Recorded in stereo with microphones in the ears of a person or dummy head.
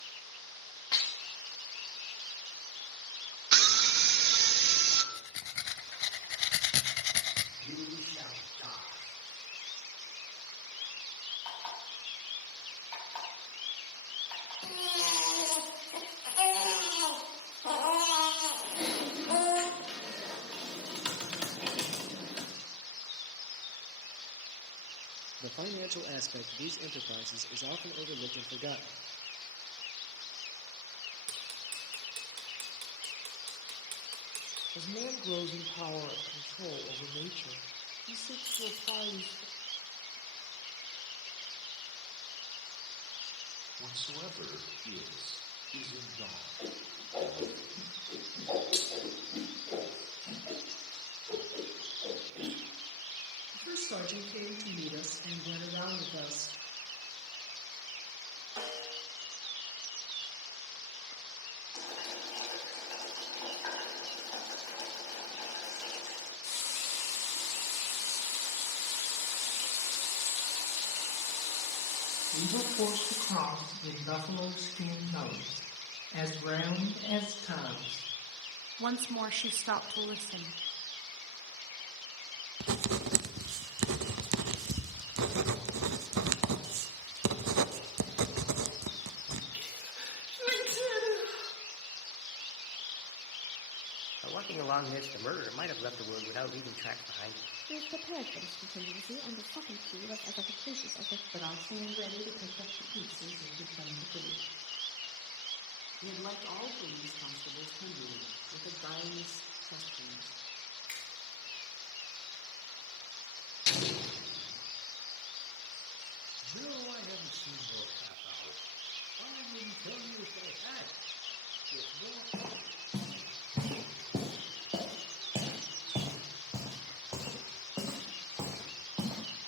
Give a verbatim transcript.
The financial aspect of these enterprises is often overlooked and forgotten. As man grows in power and control over nature, he seeks to apply these. Whatsoever is, is in God. The first sergeant came to meet us and went around with us. We were forced to cross with buffalo skin nose, as round as tongues. Once more she stopped to listen. By walking along this, the murderer might have left the wound without leaving tracks behind him. He was prepared for this contingency, and the second key was as efficacious as it, but also ready to pick up the pieces and defend the food. He had left all police constables hungry with the direst questions. No, I haven't seen your half hour. I wouldn't tell you if I had. It's more.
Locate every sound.
0.9 s dishes clattering: 20° left (ahead or behind), 1.6 m
3.5 s a scream: 55° right (ahead or behind), 1.3 m
5.1 s breathing: 65° left (ahead or behind), 0.5 m
7.6 s a man speaking: 10° right (ahead or behind), 5.5 m
11.4 s an alarm clock: 5° left (ahead or behind), 7 m
14.6 s a baby crying: 45° left (ahead or behind), 2.0 m
18.6 s typing on a keyboard: 5° right (ahead or behind), 2.5 m
25.4 s a man speaking: 40° right (ahead or behind), 0.5 m
31.3 s ticking: 50° right (ahead or behind), 1.7 m
34.8 s a woman speaking: 35° left (ahead or behind), 0.9 m
38.5 s keys jangling: 55° left (ahead or behind), 2.5 m
43.8 s a man speaking: 25° right (ahead or behind), 1.3 m
46.6 s a whoosh: 5° left (ahead or behind), 6 m
53.5 s a woman speaking: 50° right (ahead or behind), 1.2 m
58.6 s a snare drum: 15° right (ahead or behind), 1.0 m
61.7 s boiling: 20° left (ahead or behind), 6.5 m
66.4 s frying: 40° left (ahead or behind), 4 m
72.3 s a woman speaking: 70° left (ahead or behind), 1.6 m
78.8 s a woman speaking: 60° right (ahead or behind), 0.6 m
82.6 s writing: 70° right (ahead or behind), 0.6 m
89.5 s a sneeze: 5° right (ahead or behind), 2.5 m
94.2 s a man speaking: 45° left (ahead or behind), 1.0 m
97.7 s a woman speaking: centre (ahead or behind), 0.5 m
101.3 s a woman speaking: 15° right (ahead or behind), 1.8 m
106.0 s a man speaking: 75° left (ahead or behind), 1.3 m
110.9 s a finger snap: 10° left (ahead or behind), 3 m
113.7 s an explosion: 55° left (ahead or behind), 1.6 m
116.4 s a man speaking: 65° right (ahead or behind), 0.9 m
122.3 s footsteps: 5° right (ahead or behind), 1.7 m; by 129.2 s 15° right (ahead or behind), 3.5 m